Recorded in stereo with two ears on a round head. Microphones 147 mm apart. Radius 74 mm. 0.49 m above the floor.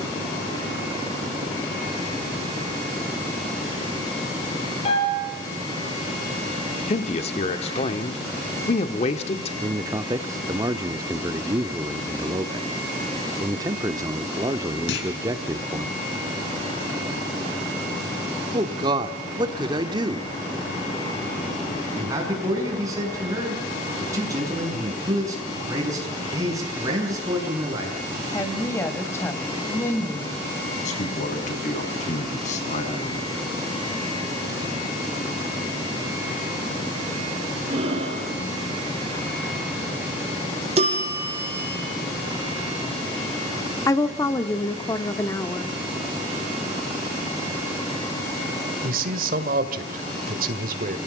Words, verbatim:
Hentius here explained, "We have wasted in the tropics. The margin is converted usually in the low bank. In the temperate zones, largely into objective form." Oh God, what could I do? In that recording, he said to her, "The two gentlemen who influenced the greatest, his grandest boy in your life." Henrietta Tubbs, Lindy. Sweetwater took the opportunity to smile. I will follow you in a quarter of an hour. He sees some object that's in his way.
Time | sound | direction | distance
4.8 | a piano | 40° left (ahead or behind) | 7 m
6.9 | a man speaking | 40° left (ahead or behind) | 1.4 m
9.6 | a man speaking | 25° right (ahead or behind) | 0.8 m
14.9 | a clunk | 80° left | 3 m
18.5 | a man speaking | 25° right (ahead or behind) | 1.5 m
21.9 | a man speaking | 20° right (ahead or behind) | 6 m
28.3 | a woman speaking | 15° left (ahead or behind) | 3 m
30.9 | a man speaking | 50° left (ahead or behind) | 5 m
37.7 | breathing | 30° right (ahead or behind) | 6 m
40.8 | a bell | 40° right (ahead or behind) | 6 m
43.9 | a woman speaking | 20° left (ahead or behind) | 1.1 m
48.8 | a man speaking | 55° right (ahead or behind) | 1.9 m